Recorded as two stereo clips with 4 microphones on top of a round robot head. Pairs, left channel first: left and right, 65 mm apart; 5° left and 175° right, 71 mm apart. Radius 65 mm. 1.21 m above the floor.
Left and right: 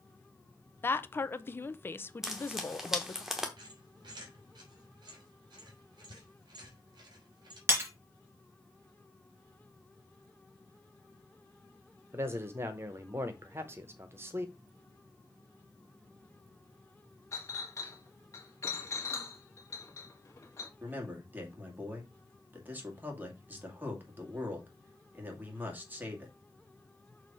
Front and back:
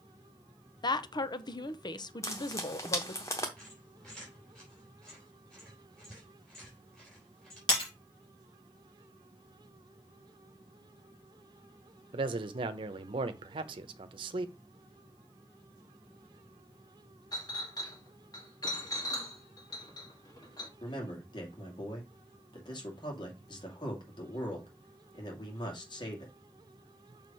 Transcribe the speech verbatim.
that part of the human face which is visible above the collar. But as it is now nearly morning, perhaps he has gone to sleep. Remember, Dick, my boy, that this republic is the hope of the world, and that we must save it.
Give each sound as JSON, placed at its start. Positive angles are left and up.
{"t": 0.8, "sound": "a woman speaking", "azimuth_deg": 30, "distance_m": 0.8}
{"t": 2.2, "sound": "frying", "azimuth_deg": -15, "distance_m": 0.8}
{"t": 3.6, "sound": "a squeak", "azimuth_deg": -75, "distance_m": 3.0}
{"t": 7.7, "sound": "breaking glass", "azimuth_deg": -40, "distance_m": 2.5}
{"t": 12.1, "sound": "a man speaking", "azimuth_deg": -155, "distance_m": 0.7}
{"t": 17.3, "sound": "a clink", "azimuth_deg": 45, "distance_m": 1.9}
{"t": 20.8, "sound": "a man speaking", "azimuth_deg": -30, "distance_m": 2.5}